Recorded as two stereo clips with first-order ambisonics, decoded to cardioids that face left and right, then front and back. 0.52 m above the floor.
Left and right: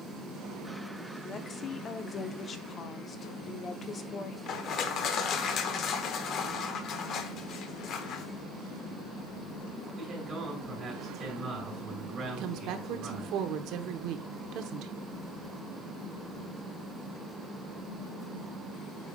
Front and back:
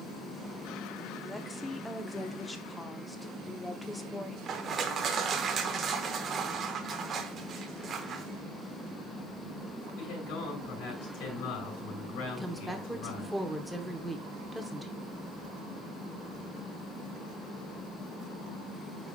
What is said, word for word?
Alexei Alexandrovich paused and rubbed his forehead. We had gone perhaps ten miles when the ground comes backwards and forwards every week, doesn't he?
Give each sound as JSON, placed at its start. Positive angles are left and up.
{"t": 1.2, "sound": "a woman speaking", "azimuth_deg": 80, "distance_m": 0.7}
{"t": 4.5, "sound": "crushing", "azimuth_deg": 125, "distance_m": 1.0}
{"t": 9.9, "sound": "a man speaking", "azimuth_deg": -20, "distance_m": 4.5}
{"t": 12.3, "sound": "a woman speaking", "azimuth_deg": -95, "distance_m": 0.9}